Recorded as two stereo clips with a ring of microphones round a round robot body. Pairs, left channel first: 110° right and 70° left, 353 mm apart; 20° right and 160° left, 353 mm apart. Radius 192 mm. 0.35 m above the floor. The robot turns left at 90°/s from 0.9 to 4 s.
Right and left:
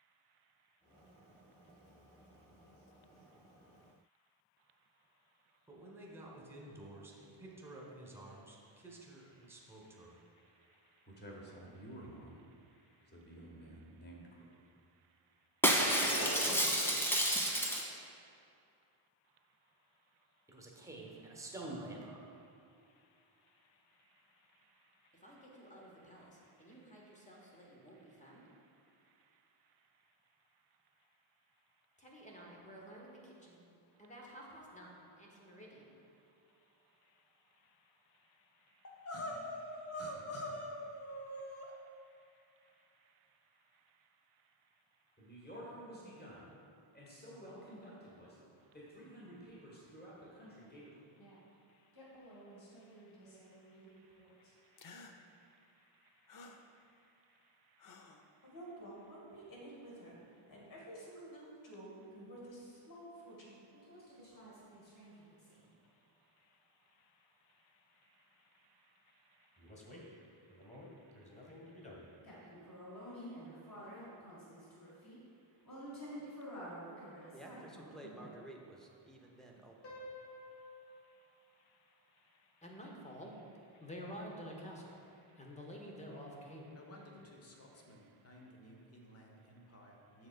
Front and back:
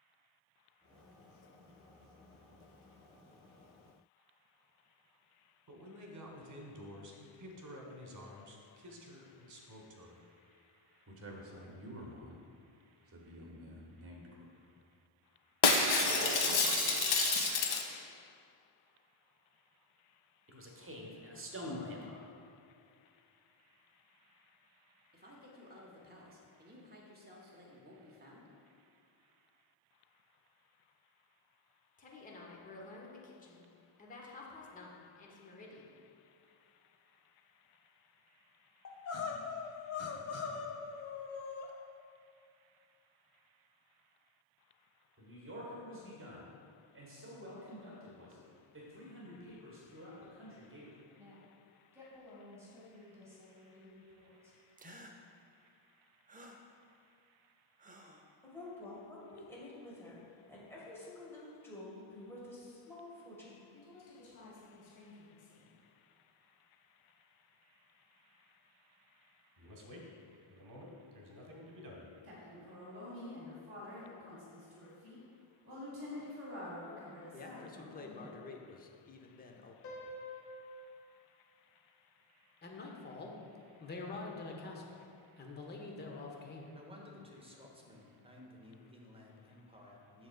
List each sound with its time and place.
5.7 s a man speaking: 150° left, 1.4 m
11.1 s a man speaking: 165° right, 1.5 m
15.6 s breaking glass: 30° right, 0.7 m
20.5 s a man speaking: 145° left, 1.2 m
25.1 s a woman speaking: 165° right, 1.2 m
32.0 s a woman speaking: 65° right, 1.5 m
38.9 s crying: 65° right, 1.0 m
45.2 s a man speaking: 165° right, 2 m
51.2 s a woman speaking: 120° right, 3 m
54.8 s a gasp: 135° right, 0.6 m
58.4 s a woman speaking: 105° right, 2.5 m
63.7 s a woman speaking: 50° right, 3 m
69.6 s a man speaking: straight behind, 1.7 m
72.2 s a woman speaking: 150° right, 2 m
77.3 s a man speaking: 25° right, 0.8 m
79.8 s a piano: 70° right, 1.6 m
82.6 s a man speaking: 60° right, 1.2 m
86.7 s a man speaking: 135° right, 1.2 m